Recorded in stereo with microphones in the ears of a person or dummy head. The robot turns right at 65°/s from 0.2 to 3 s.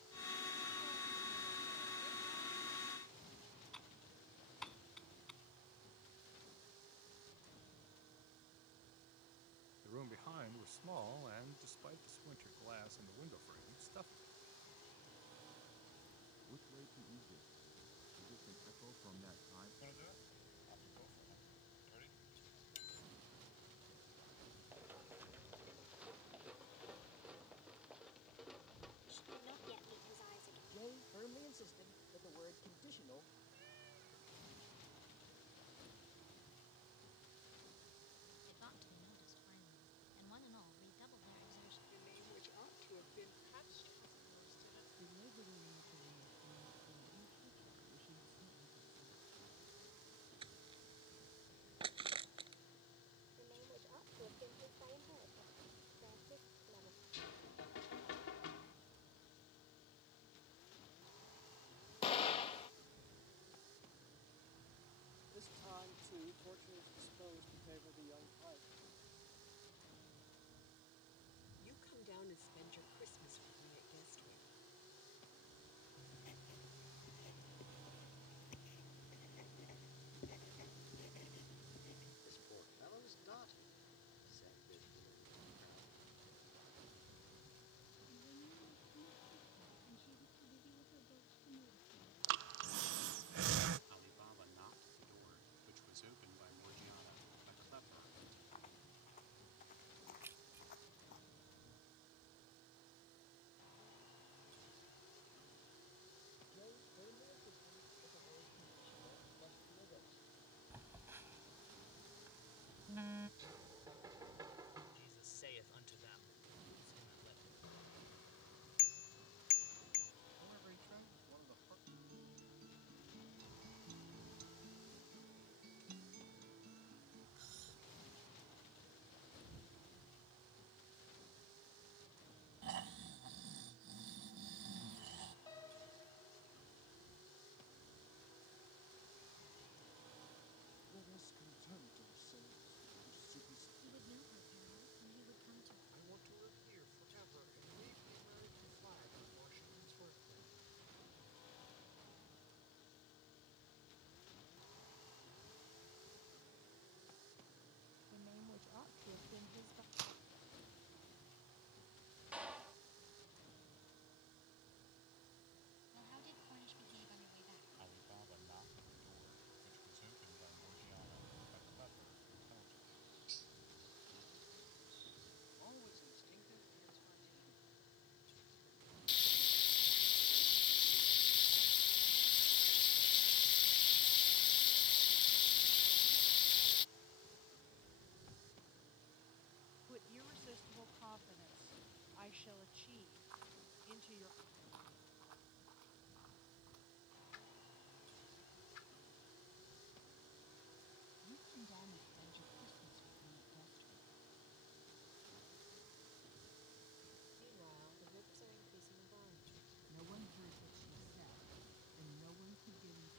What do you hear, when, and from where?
3.7 s typing on a keyboard: 5° left (ahead or behind)
9.8 s a man speaking: 50° right (ahead or behind)
16.5 s a man speaking: 15° right (ahead or behind)
19.8 s a bicycle bell: 40° left (ahead or behind)
24.7 s running footsteps: 10° right (ahead or behind); by 30.1 s centre (ahead or behind)
29.1 s a woman speaking: 35° left (ahead or behind)
30.7 s a man speaking: 15° left (ahead or behind)
33.5 s a cat meowing: 55° right (ahead or behind)
38.5 s a woman speaking: 70° left (ahead or behind)
41.9 s a woman speaking: 55° left (ahead or behind)
43.4 s a woman speaking: 70° left (ahead or behind)
45.0 s a woman speaking: 35° right (ahead or behind)
50.4 s crushing: 25° right (ahead or behind)
53.4 s a woman speaking: 30° right (ahead or behind)
57.1 s knocking: 65° left (ahead or behind)
62.0 s an explosion: 30° left (ahead or behind)
65.3 s a man speaking: 15° right (ahead or behind)
71.6 s a woman speaking: 55° left (ahead or behind)
76.0 s writing: 40° left (ahead or behind)
82.2 s a man speaking: 65° left (ahead or behind)
88.1 s a woman speaking: 35° left (ahead or behind)
92.2 s breathing: 65° right (ahead or behind)
93.9 s a man speaking: 70° right (ahead or behind)
98.5 s footsteps: 30° left (ahead or behind); by 101.2 s 50° left (ahead or behind)
100.2 s keys jangling: 10° right (ahead or behind)
106.5 s a man speaking: 35° left (ahead or behind)
110.7 s a phone buzzing: 10° right (ahead or behind)
113.4 s knocking: 20° right (ahead or behind)
115.0 s a man speaking: 55° left (ahead or behind)
117.6 s a bicycle bell: 80° left
120.4 s a man speaking: 80° right
121.9 s a guitar: 45° right (ahead or behind)
127.4 s cutlery clinking: 70° right (ahead or behind)
132.6 s snoring: 55° right (ahead or behind)
135.5 s a piano: 15° left (ahead or behind)
140.9 s a man speaking: 15° left (ahead or behind)
143.8 s a woman speaking: 65° right (ahead or behind)
145.9 s a man speaking: 60° right (ahead or behind)
158.1 s a woman speaking: 70° right (ahead or behind)
159.9 s a gunshot: 85° right
162.3 s a clap: 5° right (ahead or behind)
165.9 s a woman speaking: 45° right (ahead or behind)
167.8 s a man speaking: 35° right (ahead or behind)
172.8 s a bird: 70° right (ahead or behind)
175.6 s a man speaking: 55° left (ahead or behind)
179.1 s frying: 25° left (ahead or behind)
189.9 s a woman speaking: 5° right (ahead or behind)
193.3 s footsteps: 75° right (ahead or behind); by 197.2 s 85° right
197.3 s a whoosh: 75° left (ahead or behind)
201.2 s a woman speaking: 25° left (ahead or behind)
207.4 s a woman speaking: 35° right (ahead or behind)
209.9 s a woman speaking: 55° right (ahead or behind)